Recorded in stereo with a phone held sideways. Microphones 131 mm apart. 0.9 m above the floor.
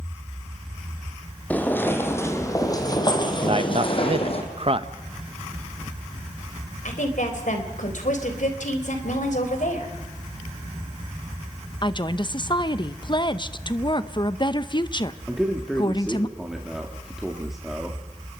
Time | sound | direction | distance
1.5 | footsteps | 10° left (ahead or behind) | 2.5 m
3.4 | a man speaking | 45° right (ahead or behind) | 0.8 m
6.8 | a woman speaking | 70° left (ahead or behind) | 3.5 m
11.8 | a woman speaking | 35° left (ahead or behind) | 0.7 m
15.3 | a man speaking | centre (ahead or behind) | 2 m